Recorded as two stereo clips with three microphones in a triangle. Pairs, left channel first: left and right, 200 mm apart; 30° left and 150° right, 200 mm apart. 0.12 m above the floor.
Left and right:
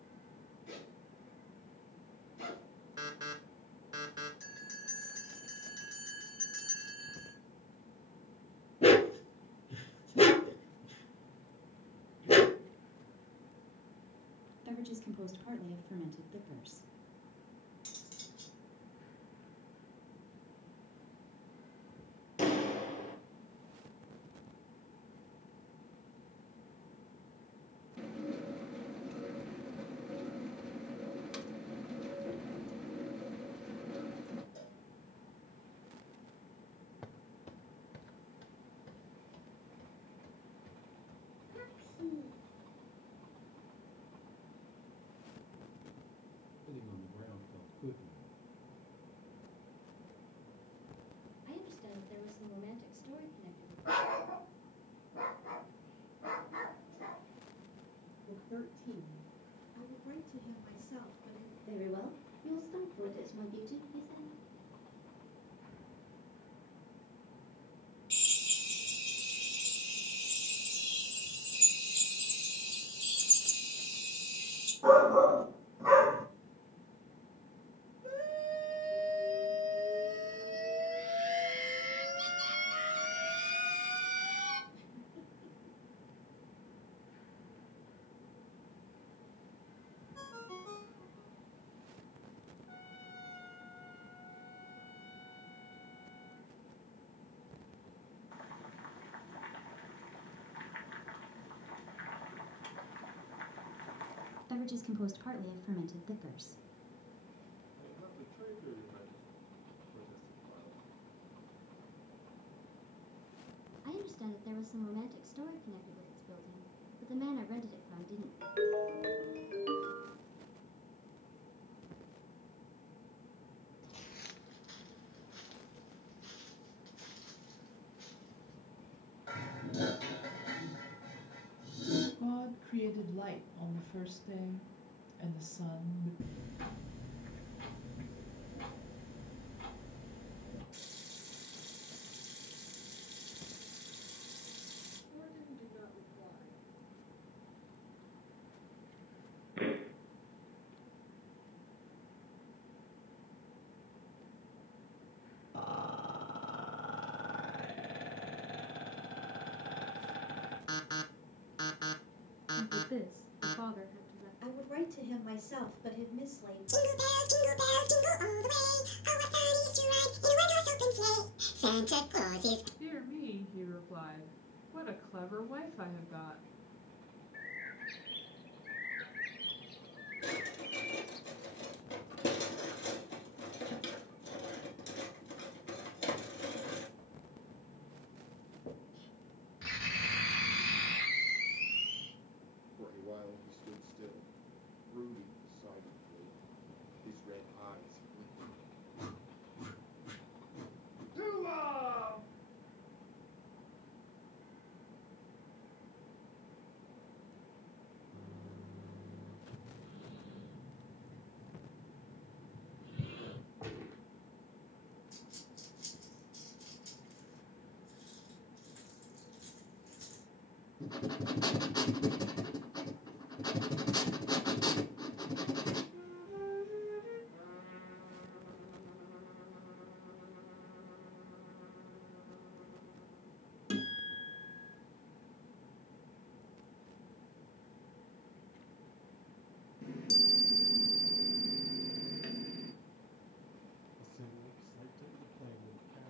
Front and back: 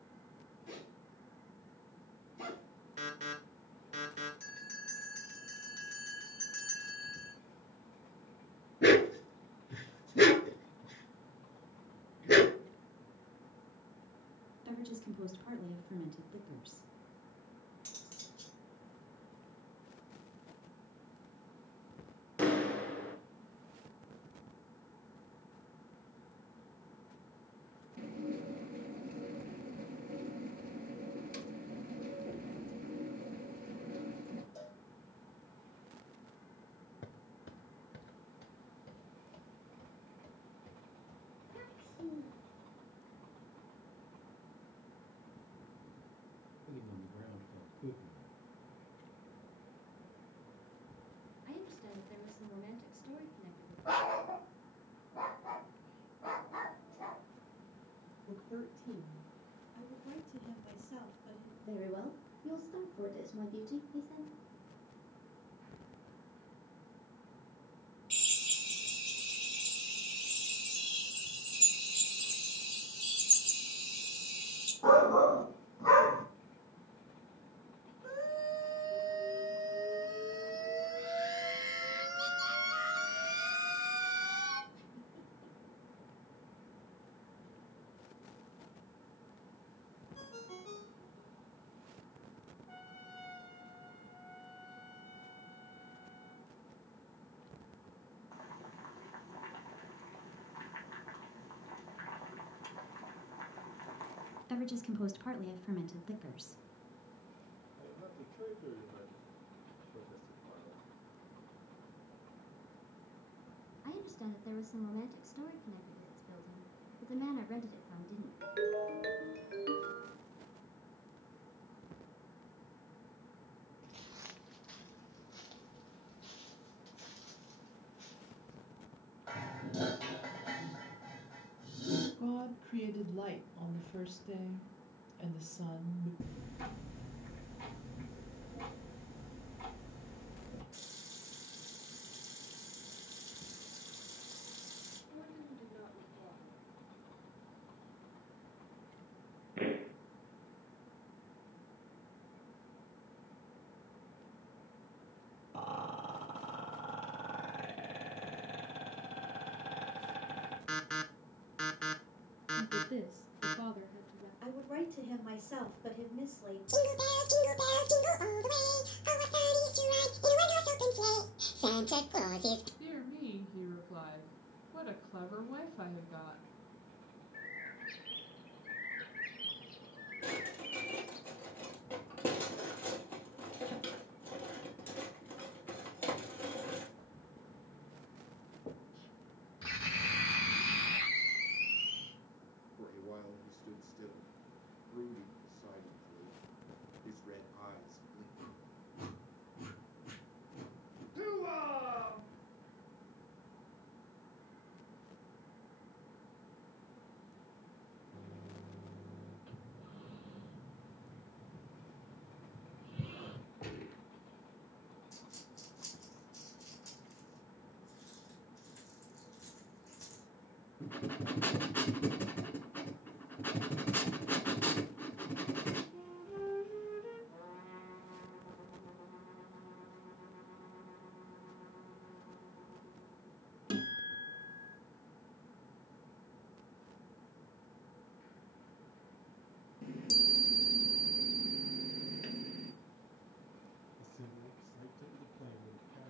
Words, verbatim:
Beverage is composed partly of fermented liquors. I understand that there was some romantic story connected with it. Book thirteen. I would write to him myself, but it... Very well. You'll start for this, my beauty, he said. Beverage is composed partly of fermented liquors. I understand that there was some romantic story connected with its building, but the man I rented it from didn't. God created light on the first day, and the sun. With this, the father had to let. I would write to him myself, but had mislaid. Jingle bells, jingle bells, jingle all the way. Oh, what fun it is to ride in a one-horse open sleigh. Santa Claus is. Dear me, he replied. What a clever wife I have got.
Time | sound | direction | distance
0.7 | a zipper | 75° left | 4.5 m
3.0 | an alarm | 145° right | 2.5 m
4.4 | a bell | 110° left | 3.5 m
8.8 | a dog barking | 40° left | 1.0 m
14.7 | a woman speaking | 110° right | 1.6 m
17.9 | cutlery clinking | 110° left | 2.5 m
22.4 | a clap | 110° left | 1.2 m
28.0 | dishes clattering | 175° right | 1.2 m
34.5 | a cowbell | 85° left | 5 m
37.0 | footsteps | straight ahead | 0.6 m
41.4 | a child speaking | 80° left | 3.5 m
46.7 | a man speaking | 50° left | 2 m
51.5 | a woman speaking | 55° left | 2.5 m
53.9 | a dog barking | 100° left | 4.5 m
58.3 | a woman speaking | 80° left | 4 m
59.8 | a woman speaking | 85° left | 3.5 m
61.6 | a woman speaking | 100° left | 3 m
68.1 | a drill | 75° left | 3.5 m
74.8 | a shout | 30° right | 1.3 m
78.0 | a scream | 90° right | 1.4 m
84.7 | a giggle | 100° left | 4.5 m
90.2 | a ringtone | 25° left | 1.0 m
92.7 | a trumpet | 80° left | 5 m
98.3 | boiling | 100° left | 1.5 m
104.5 | a woman speaking | 70° right | 1.1 m
107.8 | a man speaking | 105° left | 4 m
113.8 | a woman speaking | 35° right | 1.3 m
118.4 | a ringtone | 130° right | 1.0 m
123.8 | footsteps | 165° left | 0.5 m
129.3 | dishes clattering | 115° left | 2.5 m
132.2 | a woman speaking | 85° left | 2.5 m
136.2 | ticking | 75° left | 5 m
140.7 | a running tap | 75° right | 1.3 m
145.1 | a woman speaking | 115° left | 2.5 m
149.6 | a pop | 110° right | 0.6 m
155.5 | a rattle | 90° left | 4 m
160.7 | an alarm | 110° left | 0.8 m
162.6 | a woman speaking | 165° right | 1.3 m
164.4 | a woman speaking | 110° left | 3 m
166.7 | singing | 95° left | 0.6 m
172.8 | a woman speaking | 35° left | 1.3 m
177.3 | a bird | 65° left | 0.6 m
180.2 | a drawer | 110° left | 1.9 m
187.0 | writing | 95° left | 3 m
192.8 | a man speaking | 35° right | 1.5 m
198.4 | a whoosh | 70° left | 2.5 m
201.2 | a shout | 150° left | 1.8 m
208.1 | a microwave | 85° left | 4 m
209.5 | breathing | 90° left | 5 m
213.6 | a gunshot | 15° right | 1.2 m
215.1 | a dropped coin | 105° left | 3.5 m
220.8 | breathing | 90° left | 0.8 m
225.9 | a flute | 65° right | 1.1 m
227.3 | a trumpet | 90° left | 4 m
233.7 | a guitar | 110° right | 1.2 m
239.8 | a chime | 65° left | 1.5 m
244.0 | a man speaking | 60° left | 3 m